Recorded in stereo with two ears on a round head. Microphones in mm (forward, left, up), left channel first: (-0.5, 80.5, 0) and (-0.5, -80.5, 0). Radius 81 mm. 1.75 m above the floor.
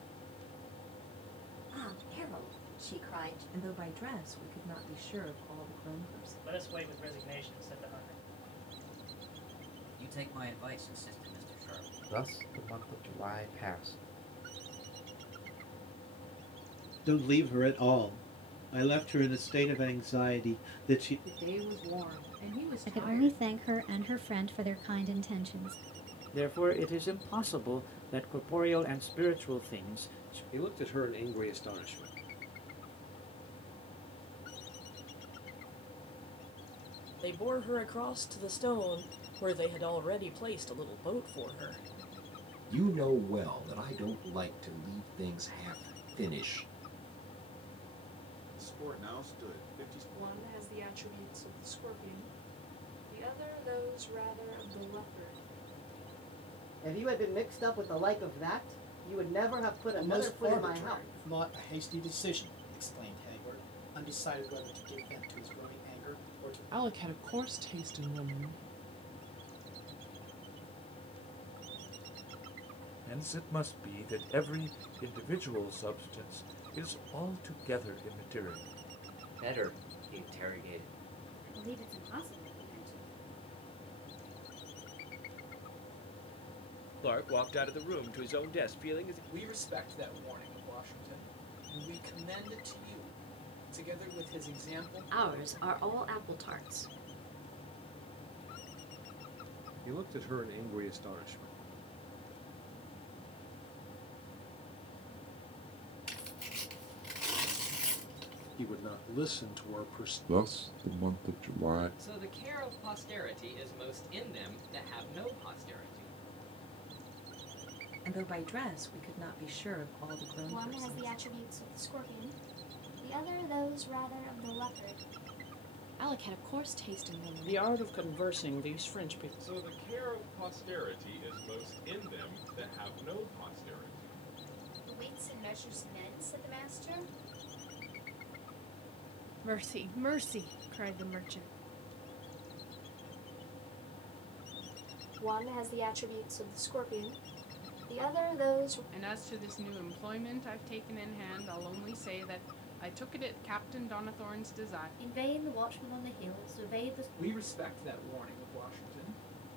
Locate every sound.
1.7 s a woman speaking: 10° left (ahead or behind), 1.5 m; by 3.4 s 20° left (ahead or behind), 3.5 m
3.5 s a woman speaking: 20° right (ahead or behind), 1.0 m
6.5 s a man speaking: 5° right (ahead or behind), 2.5 m
10.0 s a man speaking: 15° right (ahead or behind), 3.5 m
12.1 s a man speaking: 10° left (ahead or behind), 1.3 m
17.1 s a man speaking: 45° left (ahead or behind), 0.7 m
21.2 s a woman speaking: 50° right (ahead or behind), 1.5 m
22.9 s a woman speaking: 35° right (ahead or behind), 0.6 m
26.3 s a man speaking: 10° left (ahead or behind), 0.8 m
30.5 s a man speaking: 35° left (ahead or behind), 0.8 m
37.2 s a woman speaking: 25° left (ahead or behind), 0.8 m
42.7 s a man speaking: 20° right (ahead or behind), 2 m
48.6 s a man speaking: 20° right (ahead or behind), 1.6 m
50.1 s a woman speaking: 55° right (ahead or behind), 1.8 m
56.8 s a man speaking: 10° left (ahead or behind), 1.5 m
60.0 s a man speaking: 30° left (ahead or behind), 1.7 m
66.7 s a woman speaking: 25° right (ahead or behind), 0.6 m
73.1 s a man speaking: 15° left (ahead or behind), 1.0 m
79.4 s a man speaking: 40° right (ahead or behind), 1.4 m
81.5 s a woman speaking: 5° right (ahead or behind), 3.5 m
87.0 s a man speaking: 55° left (ahead or behind), 0.6 m
89.3 s a man speaking: 30° right (ahead or behind), 3 m
95.1 s a woman speaking: 75° right (ahead or behind), 1.3 m
99.8 s a man speaking: 20° right (ahead or behind), 0.6 m
106.1 s tearing paper: 5° left (ahead or behind), 3.5 m
108.6 s a man speaking: 30° left (ahead or behind), 0.9 m
110.3 s a man speaking: 35° right (ahead or behind), 0.6 m
112.0 s a man speaking: centre (ahead or behind), 2 m
118.0 s a woman speaking: 5° right (ahead or behind), 2.5 m
120.5 s a woman speaking: 40° right (ahead or behind), 4 m
126.0 s a woman speaking: 35° right (ahead or behind), 0.8 m
127.5 s a woman speaking: 35° left (ahead or behind), 0.7 m
129.4 s a man speaking: 25° right (ahead or behind), 2.5 m
134.9 s a woman speaking: 35° right (ahead or behind), 3.5 m
139.4 s a woman speaking: 45° right (ahead or behind), 0.6 m
145.2 s a woman speaking: 20° right (ahead or behind), 2.5 m
148.9 s a woman speaking: centre (ahead or behind), 1.0 m
155.0 s a woman speaking: 45° left (ahead or behind), 1.3 m
157.2 s a man speaking: 10° right (ahead or behind), 2.0 m